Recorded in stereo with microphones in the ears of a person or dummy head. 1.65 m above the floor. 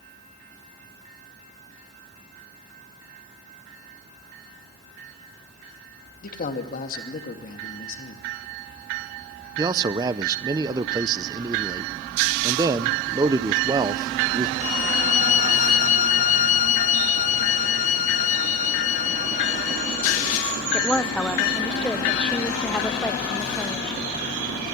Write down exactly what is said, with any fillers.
Dick found a glass of liquor brandy in his hand. He also ravaged many other places in Italy, and then, loaded with wealth, with It was, however, understood that she was to have a place in the church.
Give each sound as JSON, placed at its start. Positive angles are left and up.
{"t": 6.2, "sound": "a man speaking", "side_deg": 50, "distance_m": 2.5}
{"t": 9.6, "sound": "a man speaking", "side_deg": -20, "distance_m": 0.7}
{"t": 14.6, "sound": "a violin", "side_deg": 45, "distance_m": 0.8}
{"t": 20.7, "sound": "a woman speaking", "side_deg": 5, "distance_m": 0.5}